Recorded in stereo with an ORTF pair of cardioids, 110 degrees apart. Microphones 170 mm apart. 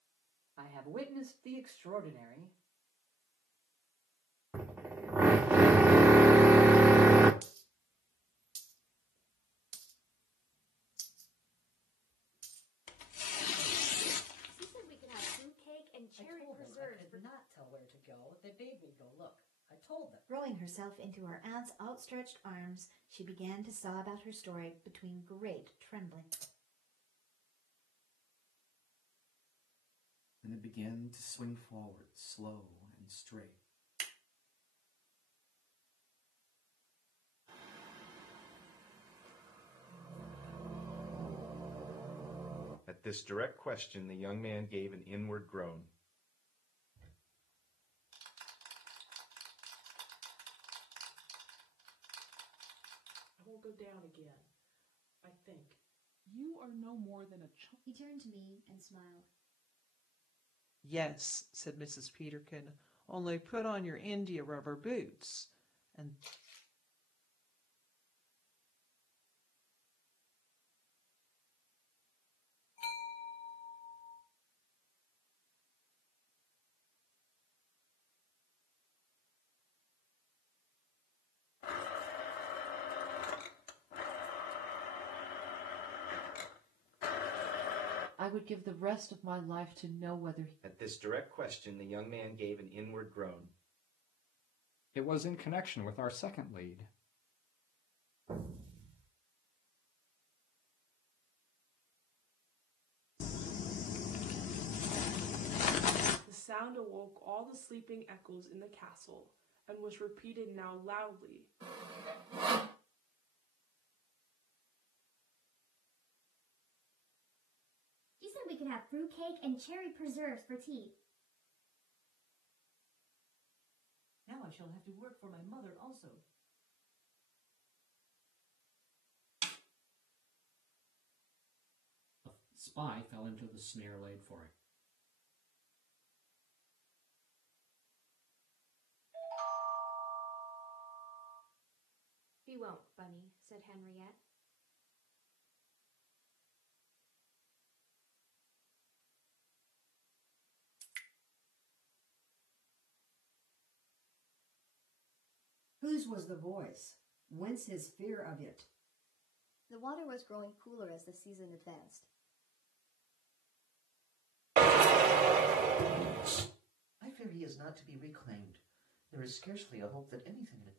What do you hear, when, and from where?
0.6 s a man speaking: 65° right, 1.2 m
4.5 s a drill: 10° right, 0.6 m
7.4 s a dropped coin: 65° right, 1.3 m
12.9 s tearing paper: 50° left, 0.6 m
14.6 s a woman speaking: 50° left, 0.8 m
16.2 s a man speaking: 65° left, 1.1 m
20.3 s a woman speaking: 45° right, 1.0 m
26.3 s scissors: 40° right, 0.6 m
30.4 s a man speaking: 65° left, 1.2 m
34.0 s scissors: 60° right, 1.4 m
37.5 s singing: 25° right, 0.8 m
42.9 s a man speaking: 10° left, 0.7 m
47.0 s ticking: 50° right, 1.5 m
53.4 s a woman speaking: 55° right, 1.3 m
56.3 s a woman speaking: 35° right, 0.5 m
57.9 s a woman speaking: 45° right, 1.6 m
60.8 s a woman speaking: 5° left, 0.5 m
66.2 s crumpling: 65° left, 1.3 m
72.8 s a bell: 50° left, 0.9 m
81.6 s a blender: 60° left, 0.6 m
88.2 s a woman speaking: 55° right, 0.7 m
90.6 s a man speaking: 60° right, 1.3 m
95.0 s a man speaking: 55° left, 0.6 m
98.3 s an explosion: 30° right, 0.8 m
103.2 s crumpling: 50° left, 0.6 m
106.3 s a woman speaking: 60° right, 1.1 m
111.6 s sawing: 25° right, 0.9 m
118.2 s a woman speaking: 45° right, 1.6 m
124.3 s a man speaking: 70° right, 1.4 m
129.4 s a snare drum: 40° right, 1.3 m
132.2 s a man speaking: 45° right, 1.6 m
139.1 s a chime: 50° right, 1.0 m
142.5 s a woman speaking: 50° right, 1.1 m
150.8 s dripping: 65° right, 0.6 m
155.8 s a woman speaking: 50° right, 1.6 m
159.7 s a woman speaking: 20° left, 0.5 m
164.6 s a drill: 50° right, 1.3 m
167.0 s a man speaking: 70° right, 1.4 m